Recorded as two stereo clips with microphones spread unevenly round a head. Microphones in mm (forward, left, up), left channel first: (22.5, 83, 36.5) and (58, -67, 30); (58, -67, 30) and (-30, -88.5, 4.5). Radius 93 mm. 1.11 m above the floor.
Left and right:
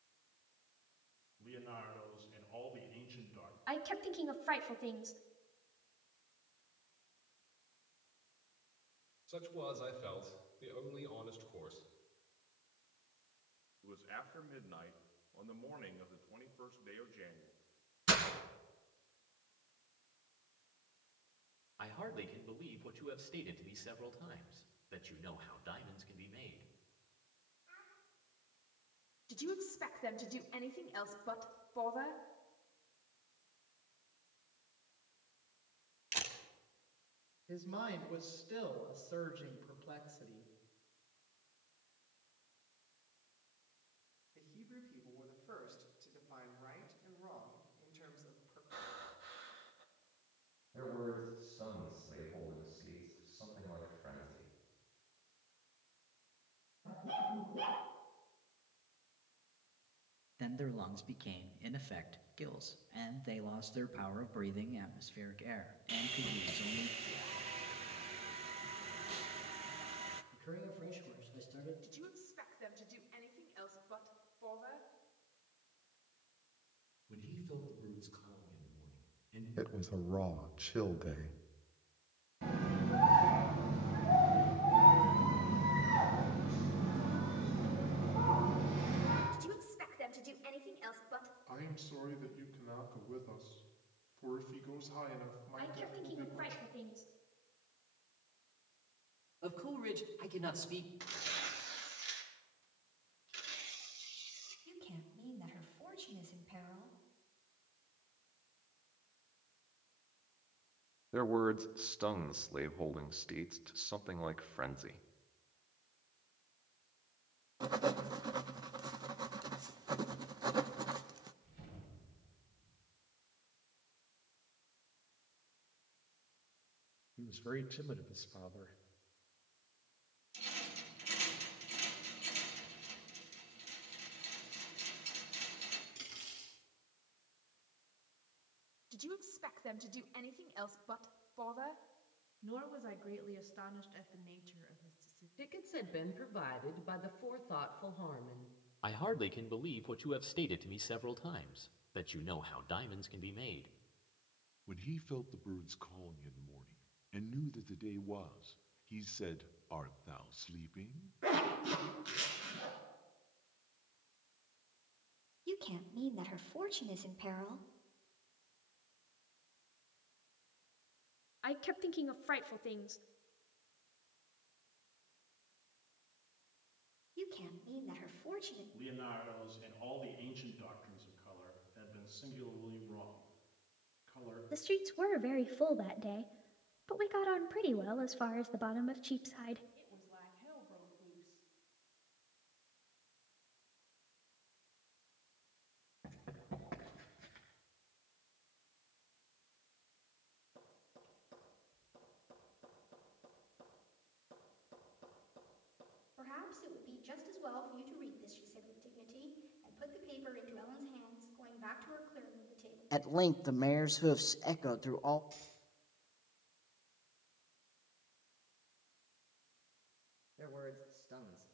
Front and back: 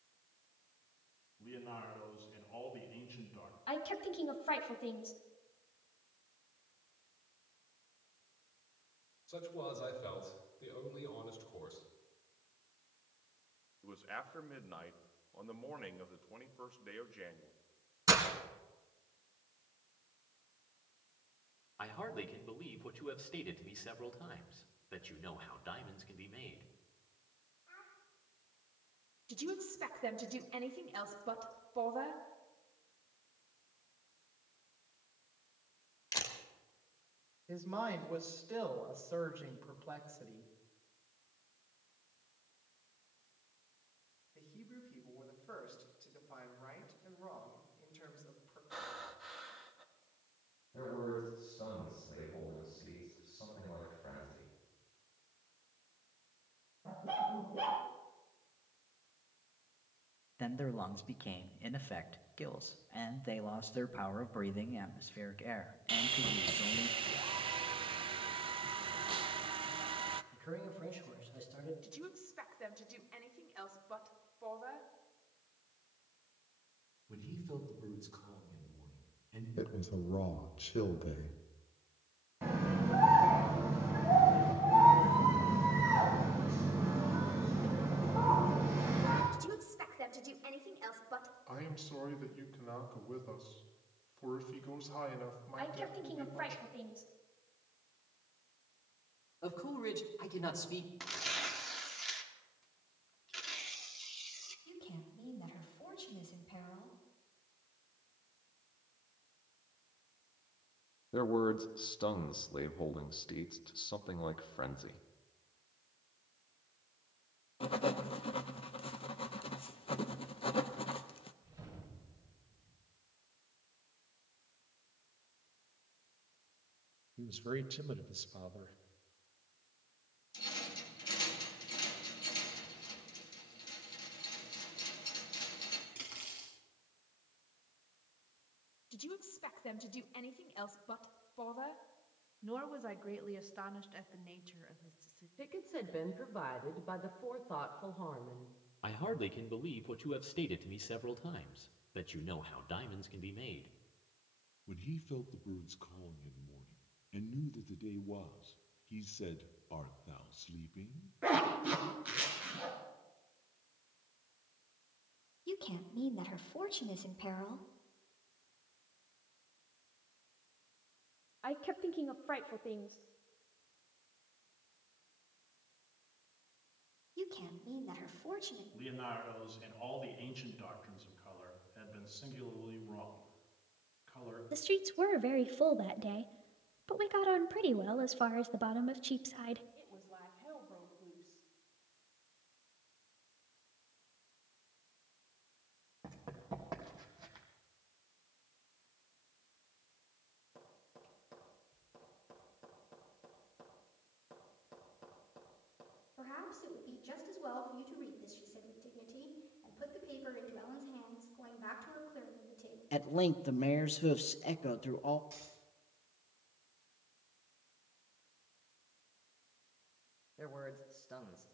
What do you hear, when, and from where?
1.4 s a man speaking: 50° right, 7.5 m
3.7 s a woman speaking: 10° right, 2.5 m
9.3 s a man speaking: 35° right, 5 m
13.8 s a man speaking: 85° right, 1.8 m
18.1 s breaking glass: 110° right, 3 m
21.8 s a man speaking: 65° right, 2.5 m
27.7 s a child speaking: 45° right, 3.5 m
29.3 s a woman speaking: 175° left, 1.7 m
36.1 s a camera shutter: 30° right, 2 m
37.5 s a woman speaking: 100° right, 4 m
44.4 s a man speaking: 65° right, 7.5 m
48.7 s breathing: 80° right, 1.9 m
50.7 s a man speaking: 30° right, 10 m
56.9 s a dog barking: 100° right, 9 m
60.4 s a man speaking: 55° right, 1.2 m
65.9 s sawing: 135° right, 0.6 m
70.3 s a man speaking: 95° right, 9.5 m
71.8 s a woman speaking: 85° right, 3 m
77.1 s a man speaking: 110° right, 7.5 m
79.6 s a man speaking: 5° left, 1.4 m
82.4 s a scream: 100° right, 5 m
89.3 s a woman speaking: 115° right, 3 m
91.5 s a man speaking: 75° right, 5.5 m
95.6 s a woman speaking: 95° right, 7 m
99.4 s a man speaking: 40° right, 3 m
101.0 s tearing paper: 75° right, 2.5 m
104.7 s a woman speaking: 25° right, 5.5 m
111.1 s a man speaking: straight ahead, 0.8 m
117.6 s writing: 10° right, 0.8 m
121.4 s a whoosh: 115° right, 9.5 m
127.2 s a man speaking: 175° right, 1.0 m
130.3 s a rattle: 30° right, 2.5 m
135.9 s cutlery clinking: 95° right, 7 m
138.9 s a woman speaking: 15° right, 1.0 m
142.4 s a woman speaking: 90° right, 1.3 m
145.4 s a woman speaking: 110° left, 1.0 m
148.8 s a man speaking: 45° left, 0.7 m
154.7 s a man speaking: 20° left, 0.7 m
161.2 s a zipper: 90° right, 5 m
165.5 s a woman speaking: 25° right, 1.4 m
171.4 s a woman speaking: 95° left, 0.5 m
177.2 s a woman speaking: 115° right, 3 m
178.7 s a man speaking: 75° right, 8 m
184.5 s a woman speaking: 165° right, 0.7 m
189.8 s a woman speaking: 110° right, 7 m
196.0 s running footsteps: 120° right, 4 m; by 197.4 s 125° right, 3 m
200.6 s tapping: 80° right, 6.5 m
206.2 s a woman speaking: 40° right, 7 m
212.9 s a man speaking: 35° left, 0.5 m
215.3 s a dropped coin: 105° right, 8.5 m
220.4 s a man speaking: 75° right, 1.5 m